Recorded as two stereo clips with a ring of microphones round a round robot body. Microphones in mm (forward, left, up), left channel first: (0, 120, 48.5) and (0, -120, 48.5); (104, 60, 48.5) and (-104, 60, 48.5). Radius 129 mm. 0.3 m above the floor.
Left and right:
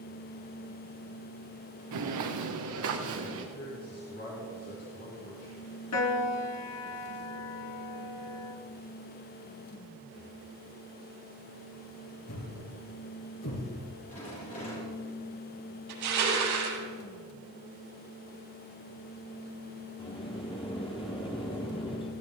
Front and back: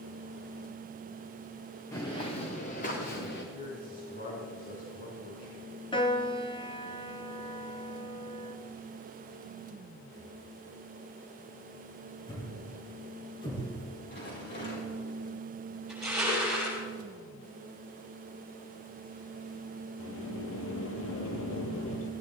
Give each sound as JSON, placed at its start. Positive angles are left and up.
{"t": 1.9, "sound": "footsteps", "azimuth_deg": -80, "distance_m": 2.0}
{"t": 3.5, "sound": "a man speaking", "azimuth_deg": 45, "distance_m": 3.5}
{"t": 5.9, "sound": "a piano", "azimuth_deg": 65, "distance_m": 1.7}
{"t": 10.1, "sound": "breathing", "azimuth_deg": -75, "distance_m": 6.0}
{"t": 12.3, "sound": "a thud", "azimuth_deg": 70, "distance_m": 6.0}
{"t": 14.1, "sound": "a rattle", "azimuth_deg": 30, "distance_m": 7.0}
{"t": 15.9, "sound": "crushing", "azimuth_deg": -95, "distance_m": 7.0}
{"t": 20.0, "sound": "a sliding door", "azimuth_deg": 20, "distance_m": 2.0}